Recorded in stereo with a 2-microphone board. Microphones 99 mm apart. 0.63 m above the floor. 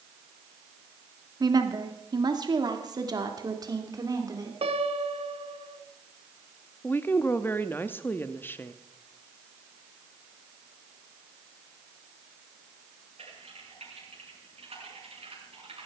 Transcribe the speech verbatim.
Remember, you must relax the jaw to obtain command of it. We can grow very nicely in this shape.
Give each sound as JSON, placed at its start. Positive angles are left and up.
{"t": 1.4, "sound": "a woman speaking", "side_deg": -40, "distance_m": 1.4}
{"t": 4.6, "sound": "a piano", "side_deg": -80, "distance_m": 0.8}
{"t": 6.8, "sound": "a woman speaking", "side_deg": 20, "distance_m": 0.7}
{"t": 13.2, "sound": "typing on a keyboard", "side_deg": -80, "distance_m": 5.5}